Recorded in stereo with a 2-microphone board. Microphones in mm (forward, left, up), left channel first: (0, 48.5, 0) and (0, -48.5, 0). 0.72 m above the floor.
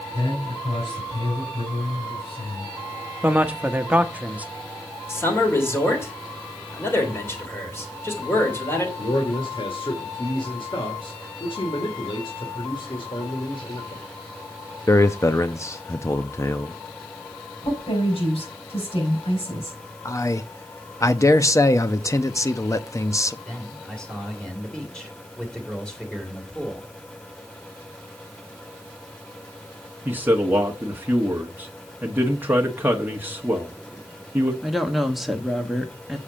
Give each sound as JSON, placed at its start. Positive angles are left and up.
{"t": 0.1, "sound": "a man speaking", "side_deg": 70, "distance_m": 5.5}
{"t": 3.2, "sound": "a man speaking", "side_deg": -15, "distance_m": 1.0}
{"t": 5.1, "sound": "a man speaking", "side_deg": 25, "distance_m": 3.0}
{"t": 9.0, "sound": "a man speaking", "side_deg": 60, "distance_m": 2.0}
{"t": 14.9, "sound": "a man speaking", "side_deg": 30, "distance_m": 0.5}
{"t": 17.6, "sound": "a woman speaking", "side_deg": 80, "distance_m": 5.0}
{"t": 20.1, "sound": "a man speaking", "side_deg": 35, "distance_m": 0.6}
{"t": 23.4, "sound": "a man speaking", "side_deg": 10, "distance_m": 3.0}
{"t": 30.1, "sound": "a man speaking", "side_deg": -20, "distance_m": 1.0}
{"t": 34.6, "sound": "a woman speaking", "side_deg": 0, "distance_m": 1.4}